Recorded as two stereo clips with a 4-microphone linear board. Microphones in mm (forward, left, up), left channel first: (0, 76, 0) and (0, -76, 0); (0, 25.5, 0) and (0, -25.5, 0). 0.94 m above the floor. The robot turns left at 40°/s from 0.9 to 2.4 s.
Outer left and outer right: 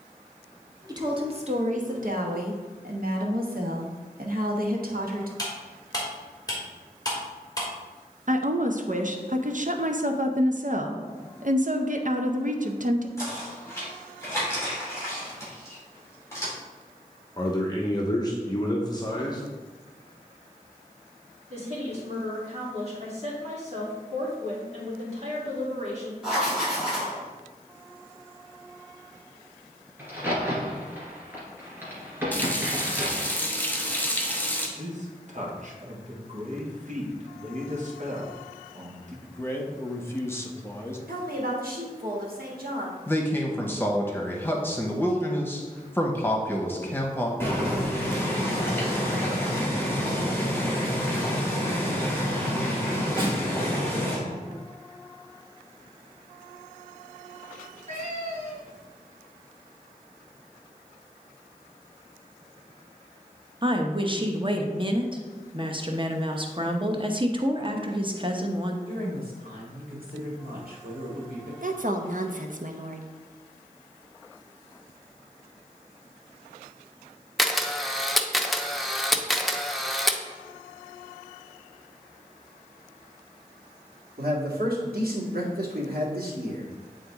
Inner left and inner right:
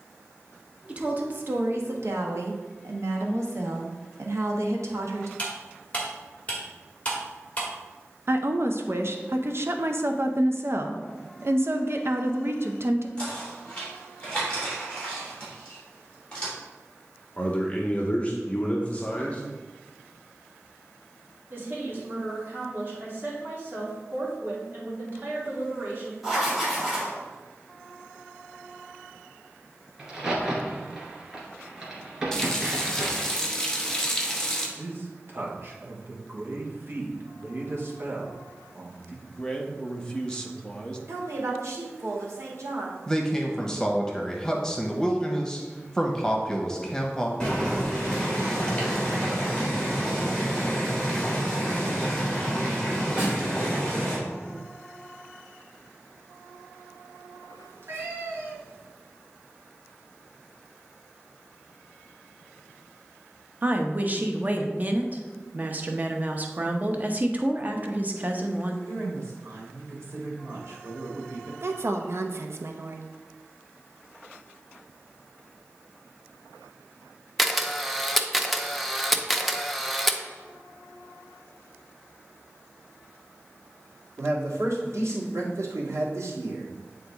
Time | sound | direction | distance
0.9 | a woman speaking | 25° right | 1.1 m
5.4 | cutlery clinking | 25° left (ahead or behind) | 1.6 m
8.3 | a woman speaking | 60° right (ahead or behind) | 0.7 m
13.2 | knocking | 20° left (ahead or behind) | 3 m
17.4 | a man speaking | 25° left (ahead or behind) | 0.8 m
21.5 | a woman speaking | 45° right (ahead or behind) | 2.5 m
26.2 | writing | 5° right (ahead or behind) | 2.5 m
30.0 | a crack | 15° right (ahead or behind) | 2 m
32.3 | a running tap | 10° left (ahead or behind) | 0.9 m
34.8 | a man speaking | 50° right (ahead or behind) | 1.5 m
39.2 | a man speaking | 15° left (ahead or behind) | 1.0 m
41.1 | a woman speaking | 75° right (ahead or behind) | 1.8 m
43.1 | a man speaking | 15° left (ahead or behind) | 1.1 m
47.4 | boiling | 15° left (ahead or behind) | 1.9 m
53.2 | a snare drum | 30° right (ahead or behind) | 3 m
57.6 | a cat meowing | 50° right (ahead or behind) | 2 m
63.6 | a woman speaking | 35° right (ahead or behind) | 0.8 m
68.9 | a woman speaking | 75° right (ahead or behind) | 2 m
71.6 | a woman speaking | 60° right (ahead or behind) | 0.7 m
77.4 | a camera shutter | centre (ahead or behind) | 0.5 m
84.2 | a man speaking | 75° right (ahead or behind) | 1.7 m